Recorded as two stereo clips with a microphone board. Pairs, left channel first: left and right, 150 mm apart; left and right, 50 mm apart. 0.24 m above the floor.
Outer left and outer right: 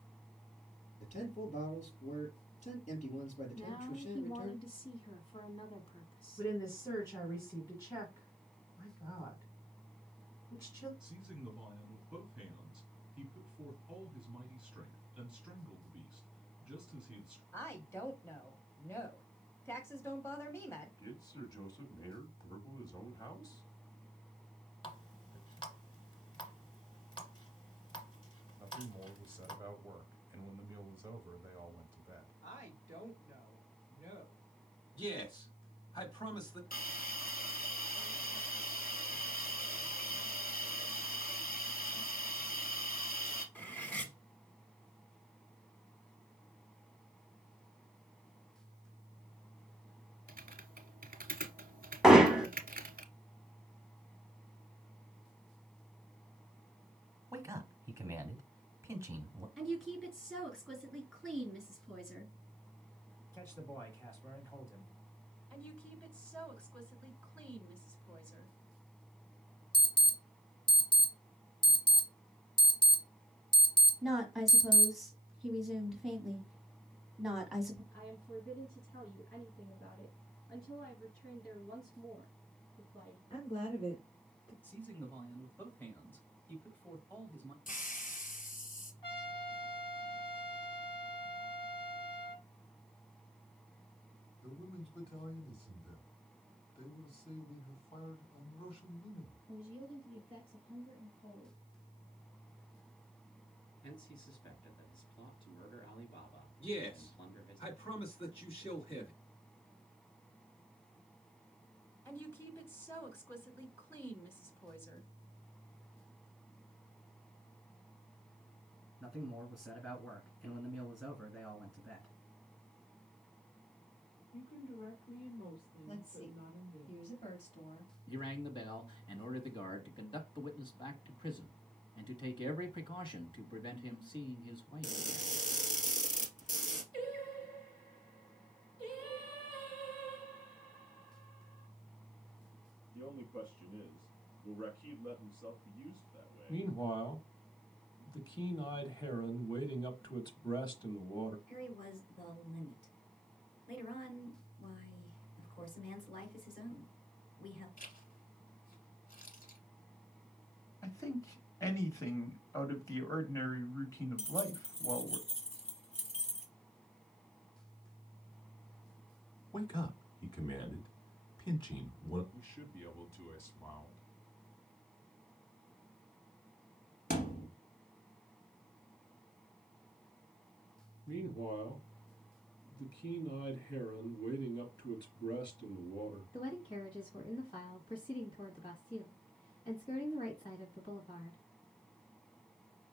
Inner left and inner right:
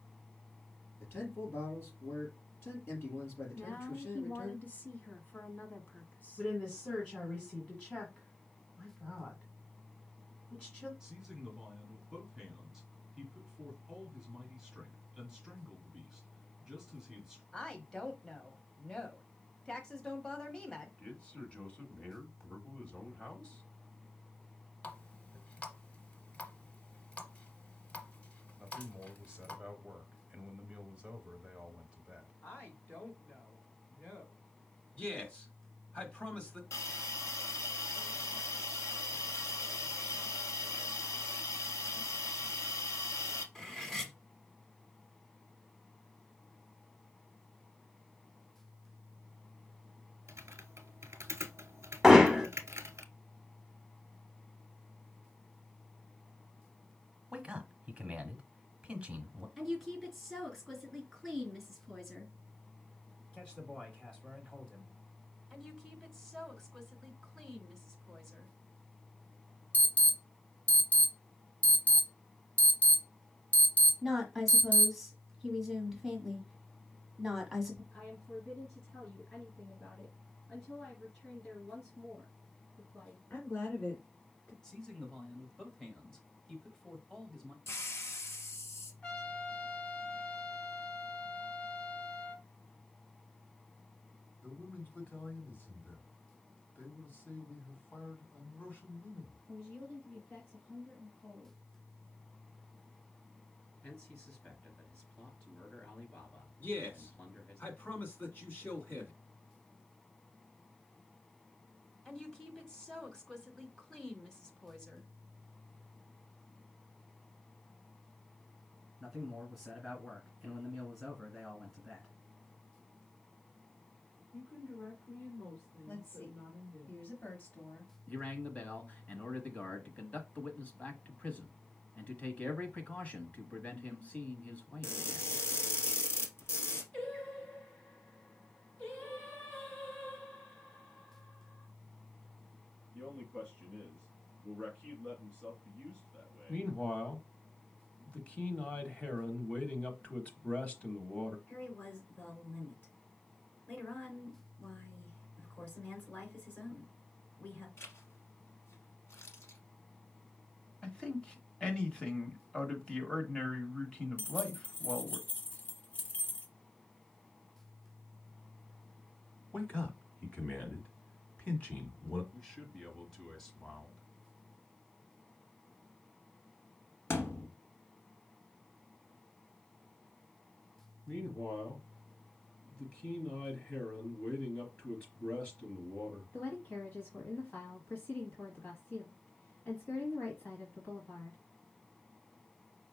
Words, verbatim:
The ten full bottles were ten empty ones by the time now Trisha returned. Now he wanted to see her for another purpose. But in this search, I received a check. My God. Which check? Seizing the lion with both hands, he put forth all his mighty strength and strangled the beast, just as he had... I don't know. No. Taxes don't bother me, Matt. Did Sir Joseph Maynard burgle his own house? Nothing more was said about work, and when the meal was over, they all went to bed. I don't know. No. Yes. I promised that... Wake up, he commanded, pinching... And you keep it so exquisitely clean, Missus Poyser. Catch the boy, Casper, and hold him. And you keep it so exquisitely clean, Missus Poyser. Not, I suppose, he resumed faintly. Not, I suppose... I am forbidden to tell you anything about it until I have returned there once more, replied. I'm glad of it. Seizing the lion with both hands, he put forth all his might. The women's battalion is in there. They will say we have fired on Russian women. I was yielding to the effects of hunger and cold. Hence he suspected that his plot to murder Ali Baba... Yes, and plunder his... I promise that you shall have it. And you keep it so exquisitely clean, Missus Poyser. Nothing more was said about work, and when the meal was over, they all went to bed. You can direct me in most things, Let's see. Not in this. Here's a bird store. He rang the bell and ordered the guard to conduct the witness back to prison, and to take every precaution to prevent him seeing his wife again. The only question is, will Rakid let himself be used that way? Meanwhile, the keen-eyed heron wading up to its breast in the water. Harry was the limit. Later on, why, of course, a man's life is his own. We have... I think anything out of the ordinary routine of life while we're... Wake up, he commanded, pinching one... We should be able to, I smiled. Meanwhile, the keen-eyed heron wading up to its breast in the water. The wedding carriages were in the file, proceeding toward the Bastille, and skirting the right side of the boulevard.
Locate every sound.
1.0 s a man speaking: 50° left (ahead or behind), 4 m
3.5 s a woman speaking: 40° left (ahead or behind), 1.4 m
6.4 s a woman speaking: 25° left (ahead or behind), 1.7 m
11.0 s a man speaking: 5° right (ahead or behind), 1.7 m
17.5 s a woman speaking: 15° left (ahead or behind), 1.0 m
21.0 s a man speaking: 25° left (ahead or behind), 1.3 m
24.8 s a running tap: 30° left (ahead or behind), 1.2 m
28.6 s a man speaking: 15° right (ahead or behind), 0.9 m
32.4 s a woman speaking: 50° left (ahead or behind), 2 m
35.0 s a man speaking: 30° left (ahead or behind), 1.3 m
36.7 s a hiss: 85° left, 1.4 m
43.5 s cutlery clinking: 10° left (ahead or behind), 1.0 m
50.3 s typing on a keyboard: 75° right (ahead or behind), 0.6 m
52.0 s hammering: 5° right (ahead or behind), 0.8 m
57.3 s a man speaking: 20° right (ahead or behind), 1.1 m
59.6 s a woman speaking: 5° left (ahead or behind), 2 m
63.3 s a man speaking: 15° left (ahead or behind), 1.3 m
65.5 s a woman speaking: 10° left (ahead or behind), 1.4 m
69.7 s an alarm: 35° left (ahead or behind), 1.2 m
74.0 s a woman speaking: centre (ahead or behind), 1.3 m
77.9 s a woman speaking: 25° left (ahead or behind), 2.5 m
83.3 s a woman speaking: 45° left (ahead or behind), 3 m
84.6 s a man speaking: 10° left (ahead or behind), 1.5 m
87.7 s a hiss: 65° left (ahead or behind), 0.9 m
89.0 s a trumpet: 30° left (ahead or behind), 1.7 m
94.4 s a man speaking: 40° left (ahead or behind), 2.0 m
99.5 s a woman speaking: 30° left (ahead or behind), 3.5 m
103.8 s a man speaking: 30° left (ahead or behind), 3 m
106.6 s a man speaking: 40° left (ahead or behind), 2.0 m
112.0 s a woman speaking: 15° left (ahead or behind), 1.4 m
119.0 s a man speaking: 10° left (ahead or behind), 2 m
124.3 s a woman speaking: 35° left (ahead or behind), 2.5 m
125.9 s a woman speaking: 35° left (ahead or behind), 1.2 m
128.1 s a man speaking: 30° left (ahead or behind), 1.3 m
134.8 s crushing: 55° left (ahead or behind), 1.4 m
136.9 s singing: 30° left (ahead or behind), 4 m
142.9 s a man speaking: 30° left (ahead or behind), 4 m
146.5 s a man speaking: 30° left (ahead or behind), 1.1 m
151.5 s a woman speaking: 35° left (ahead or behind), 3.5 m
157.8 s a zipper: 65° left (ahead or behind), 1.1 m
160.8 s a man speaking: 20° left (ahead or behind), 1.1 m
164.2 s keys jangling: 40° left (ahead or behind), 1.3 m
169.5 s a man speaking: 30° left (ahead or behind), 2.0 m
172.3 s a man speaking: 15° left (ahead or behind), 2 m
177.1 s a thud: 60° left (ahead or behind), 1.4 m
181.1 s a man speaking: 30° left (ahead or behind), 3 m
186.3 s a woman speaking: 35° left (ahead or behind), 1.4 m